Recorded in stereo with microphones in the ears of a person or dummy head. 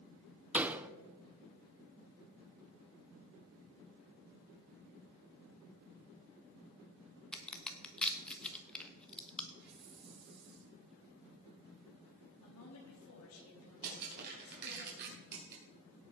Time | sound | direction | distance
0.5 | a door slam | 10° right (ahead or behind) | 0.5 m
7.3 | a crack | 5° left (ahead or behind) | 1.2 m
9.6 | a hiss | 55° right (ahead or behind) | 6.5 m
12.4 | a woman speaking | 80° left | 3.5 m
13.8 | crushing | 55° right (ahead or behind) | 4 m